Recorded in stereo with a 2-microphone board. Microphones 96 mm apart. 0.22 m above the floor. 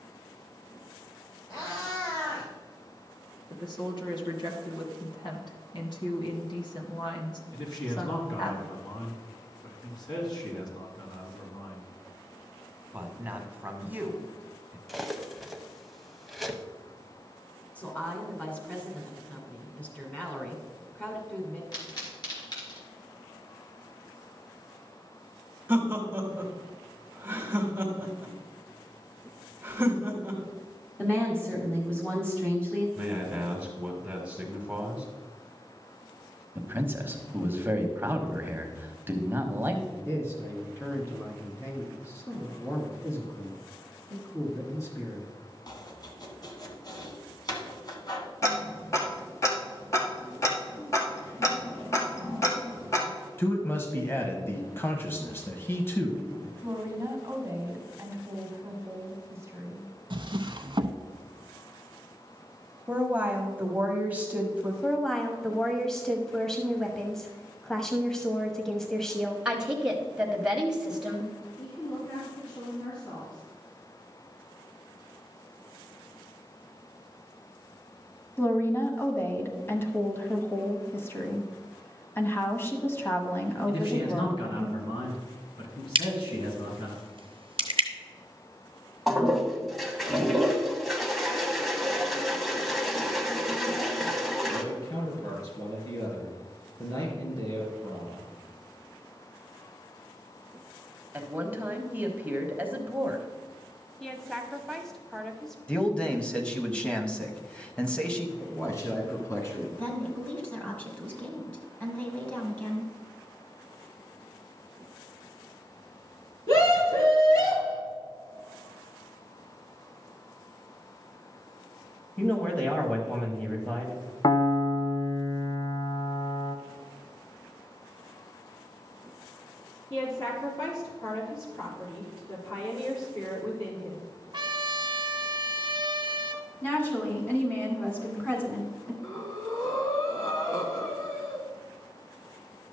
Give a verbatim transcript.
But the soldier is rejected with contempt in two indecent lines. And if she has not gone out of her mind, but he says she has not gone out of her mind. But not from you. So I and the vice president of the company, Mister Mallory, crowded through the mid- The man certainly was one strangely... May I ask what that signifies? The princess, who was very proud of her hair, did not like it. This, I returned to my companion, is somewhat warmer physically and cool but in spirit. To it must be added the consciousness that he too... Florina obeyed and told her whole history. For a while, the warriors stood for... For a while, the warriors stood flourishing their weapons, clashing their swords against their shield. I take it that the betting system... We can look after the children ourselves. Florina obeyed and told her whole history, and how she was traveling over the world. And if she has not gone out of her mind, but who says she has not gone? Their counterparts one at the other, the night and day of Toronto. At one time he appeared as a dwarf. He had sacrificed part of his... The old dame said she would sham sick, and say she... Why should I perplex you? Then they believed their object was gained, and they lay down again. You know where they are, white woman, he replied. He had sacrificed part of his property to the pioneer spirit within him. Naturally, any man who has been president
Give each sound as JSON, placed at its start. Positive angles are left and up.
{"t": 1.5, "sound": "a cat meowing", "side_deg": 50, "distance_m": 3.5}
{"t": 3.5, "sound": "a woman speaking", "side_deg": 50, "distance_m": 1.9}
{"t": 7.5, "sound": "a man speaking", "side_deg": 45, "distance_m": 2.0}
{"t": 12.9, "sound": "a man speaking", "side_deg": -20, "distance_m": 1.2}
{"t": 14.9, "sound": "cutlery clinking", "side_deg": 0, "distance_m": 0.7}
{"t": 17.8, "sound": "a woman speaking", "side_deg": 15, "distance_m": 1.9}
{"t": 21.7, "sound": "a pop", "side_deg": 45, "distance_m": 3.0}
{"t": 25.7, "sound": "laughter", "side_deg": -20, "distance_m": 1.5}
{"t": 31.0, "sound": "a woman speaking", "side_deg": 15, "distance_m": 1.7}
{"t": 33.0, "sound": "a man speaking", "side_deg": -15, "distance_m": 1.3}
{"t": 36.5, "sound": "a man speaking", "side_deg": -20, "distance_m": 1.0}
{"t": 39.9, "sound": "a man speaking", "side_deg": 30, "distance_m": 2.0}
{"t": 45.7, "sound": "chopping", "side_deg": 45, "distance_m": 1.4}
{"t": 48.4, "sound": "ticking", "side_deg": 35, "distance_m": 1.7}
{"t": 53.4, "sound": "a man speaking", "side_deg": 25, "distance_m": 1.0}
{"t": 56.6, "sound": "a woman speaking", "side_deg": -30, "distance_m": 1.8}
{"t": 60.1, "sound": "a drawer", "side_deg": -55, "distance_m": 0.5}
{"t": 62.9, "sound": "a woman speaking", "side_deg": -15, "distance_m": 1.6}
{"t": 64.8, "sound": "a woman speaking", "side_deg": 5, "distance_m": 0.9}
{"t": 69.5, "sound": "a woman speaking", "side_deg": -10, "distance_m": 1.1}
{"t": 71.6, "sound": "a woman speaking", "side_deg": 55, "distance_m": 2.5}
{"t": 78.4, "sound": "a woman speaking", "side_deg": 25, "distance_m": 1.3}
{"t": 83.7, "sound": "a man speaking", "side_deg": 60, "distance_m": 3.0}
{"t": 86.0, "sound": "a crack", "side_deg": -70, "distance_m": 1.1}
{"t": 89.1, "sound": "a toilet flushing", "side_deg": 0, "distance_m": 1.0}
{"t": 94.5, "sound": "a man speaking", "side_deg": 40, "distance_m": 4.5}
{"t": 101.1, "sound": "a woman speaking", "side_deg": -20, "distance_m": 1.1}
{"t": 104.0, "sound": "a woman speaking", "side_deg": 5, "distance_m": 1.2}
{"t": 105.7, "sound": "a man speaking", "side_deg": 10, "distance_m": 1.0}
{"t": 108.4, "sound": "a man speaking", "side_deg": 35, "distance_m": 2.5}
{"t": 109.8, "sound": "a woman speaking", "side_deg": 25, "distance_m": 2.5}
{"t": 116.5, "sound": "a scream", "side_deg": 45, "distance_m": 4.0}
{"t": 122.2, "sound": "a man speaking", "side_deg": 15, "distance_m": 1.3}
{"t": 124.2, "sound": "a piano", "side_deg": 50, "distance_m": 0.6}
{"t": 129.9, "sound": "a woman speaking", "side_deg": 40, "distance_m": 4.0}
{"t": 134.3, "sound": "a trumpet", "side_deg": -50, "distance_m": 1.0}
{"t": 136.6, "sound": "a woman speaking", "side_deg": 20, "distance_m": 2.0}
{"t": 139.0, "sound": "breathing", "side_deg": 35, "distance_m": 1.3}